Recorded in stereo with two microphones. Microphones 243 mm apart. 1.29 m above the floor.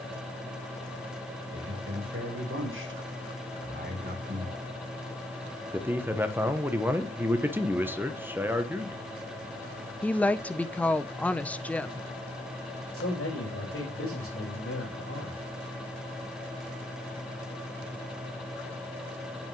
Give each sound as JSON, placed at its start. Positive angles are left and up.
{"t": 1.5, "sound": "a man speaking", "side_deg": -65, "distance_m": 4.0}
{"t": 5.7, "sound": "a man speaking", "side_deg": -10, "distance_m": 0.9}
{"t": 10.0, "sound": "a woman speaking", "side_deg": 5, "distance_m": 0.5}
{"t": 12.9, "sound": "a man speaking", "side_deg": 65, "distance_m": 4.5}